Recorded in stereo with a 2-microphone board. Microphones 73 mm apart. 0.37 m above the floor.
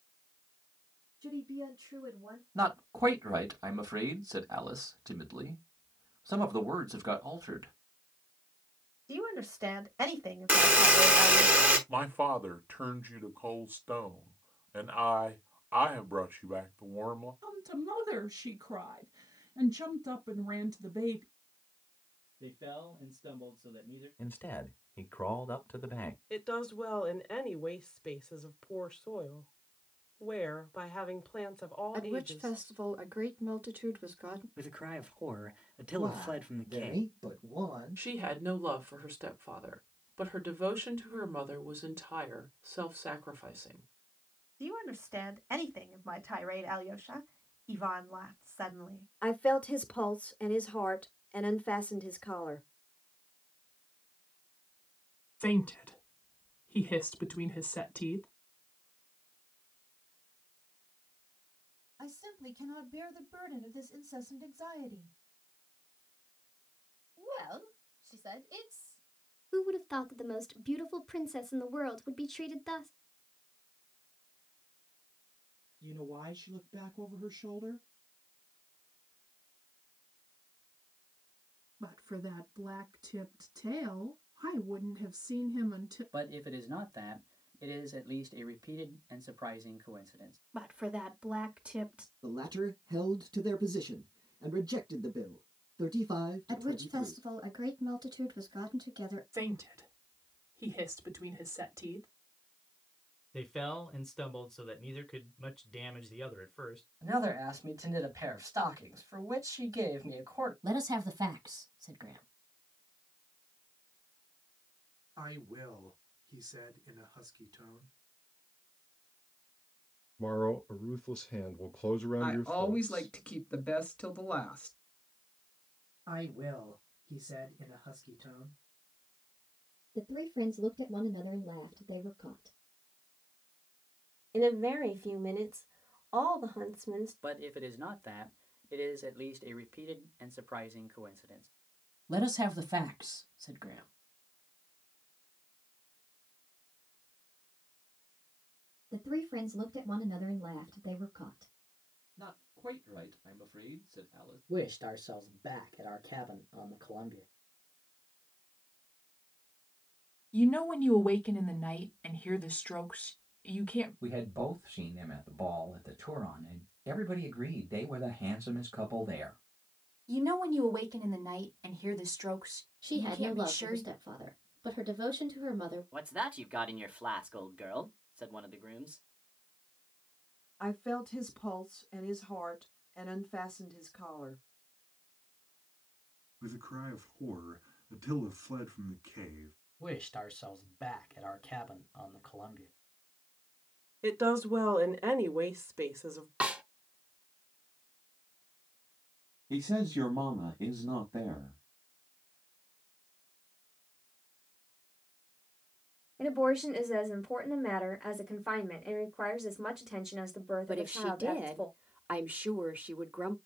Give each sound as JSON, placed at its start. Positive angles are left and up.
{"t": 1.2, "sound": "a woman speaking", "side_deg": -75, "distance_m": 4.5}
{"t": 2.5, "sound": "a man speaking", "side_deg": -60, "distance_m": 1.9}
{"t": 9.1, "sound": "a woman speaking", "side_deg": -50, "distance_m": 2.0}
{"t": 10.5, "sound": "a buzzer", "side_deg": -25, "distance_m": 1.4}
{"t": 11.9, "sound": "a man speaking", "side_deg": -25, "distance_m": 1.1}
{"t": 17.4, "sound": "a woman speaking", "side_deg": -65, "distance_m": 2.5}
{"t": 22.4, "sound": "a man speaking", "side_deg": -75, "distance_m": 5.5}
{"t": 24.2, "sound": "a man speaking", "side_deg": 30, "distance_m": 0.9}
{"t": 26.3, "sound": "a woman speaking", "side_deg": 10, "distance_m": 1.0}
{"t": 31.9, "sound": "a woman speaking", "side_deg": -25, "distance_m": 1.2}
{"t": 34.6, "sound": "a man speaking", "side_deg": -15, "distance_m": 0.8}
{"t": 36.0, "sound": "a man speaking", "side_deg": -80, "distance_m": 5.0}
{"t": 38.0, "sound": "a woman speaking", "side_deg": -35, "distance_m": 1.5}
{"t": 44.6, "sound": "a woman speaking", "side_deg": -40, "distance_m": 2.5}
{"t": 49.2, "sound": "a woman speaking", "side_deg": 20, "distance_m": 0.8}
{"t": 55.4, "sound": "a woman speaking", "side_deg": 20, "distance_m": 1.4}
{"t": 62.0, "sound": "a woman speaking", "side_deg": -60, "distance_m": 3.0}
{"t": 67.2, "sound": "a woman speaking", "side_deg": -55, "distance_m": 2.5}
{"t": 69.5, "sound": "a woman speaking", "side_deg": 5, "distance_m": 1.0}
{"t": 75.8, "sound": "a man speaking", "side_deg": -75, "distance_m": 5.0}
{"t": 81.8, "sound": "a woman speaking", "side_deg": -75, "distance_m": 4.0}
{"t": 86.1, "sound": "a man speaking", "side_deg": -65, "distance_m": 2.0}
{"t": 90.5, "sound": "a woman speaking", "side_deg": -15, "distance_m": 1.0}
{"t": 92.2, "sound": "a man speaking", "side_deg": -70, "distance_m": 3.5}
{"t": 96.5, "sound": "a woman speaking", "side_deg": -75, "distance_m": 3.5}
{"t": 99.3, "sound": "a woman speaking", "side_deg": -45, "distance_m": 2.5}
{"t": 103.3, "sound": "a man speaking", "side_deg": 5, "distance_m": 1.4}
{"t": 107.0, "sound": "a man speaking", "side_deg": -50, "distance_m": 3.0}
{"t": 110.6, "sound": "a man speaking", "side_deg": -70, "distance_m": 2.5}
{"t": 115.2, "sound": "a man speaking", "side_deg": -75, "distance_m": 4.5}
{"t": 120.2, "sound": "a man speaking", "side_deg": 15, "distance_m": 1.0}
{"t": 122.2, "sound": "a woman speaking", "side_deg": 15, "distance_m": 1.6}
{"t": 126.1, "sound": "a man speaking", "side_deg": -75, "distance_m": 3.5}
{"t": 129.9, "sound": "a woman speaking", "side_deg": -80, "distance_m": 6.0}
{"t": 134.3, "sound": "a woman speaking", "side_deg": -40, "distance_m": 2.0}
{"t": 137.2, "sound": "a man speaking", "side_deg": -35, "distance_m": 1.0}
{"t": 142.1, "sound": "a man speaking", "side_deg": -65, "distance_m": 2.5}
{"t": 148.9, "sound": "a woman speaking", "side_deg": -75, "distance_m": 5.5}
{"t": 152.2, "sound": "a man speaking", "side_deg": -80, "distance_m": 5.5}
{"t": 154.5, "sound": "a man speaking", "side_deg": -80, "distance_m": 5.5}
{"t": 160.3, "sound": "a woman speaking", "side_deg": 20, "distance_m": 1.7}
{"t": 164.0, "sound": "a man speaking", "side_deg": -50, "distance_m": 2.0}
{"t": 170.1, "sound": "a woman speaking", "side_deg": -60, "distance_m": 2.5}
{"t": 172.8, "sound": "a woman speaking", "side_deg": -80, "distance_m": 5.5}
{"t": 175.9, "sound": "a man speaking", "side_deg": -15, "distance_m": 1.2}
{"t": 180.6, "sound": "a woman speaking", "side_deg": 15, "distance_m": 1.4}
{"t": 186.4, "sound": "a man speaking", "side_deg": -50, "distance_m": 2.5}
{"t": 189.8, "sound": "a man speaking", "side_deg": 10, "distance_m": 1.7}
{"t": 194.0, "sound": "a woman speaking", "side_deg": -35, "distance_m": 1.0}
{"t": 196.4, "sound": "a snare drum", "side_deg": -20, "distance_m": 0.6}
{"t": 199.5, "sound": "a man speaking", "side_deg": -65, "distance_m": 2.5}
{"t": 206.2, "sound": "a woman speaking", "side_deg": -5, "distance_m": 1.2}
{"t": 210.7, "sound": "a woman speaking", "side_deg": -25, "distance_m": 0.8}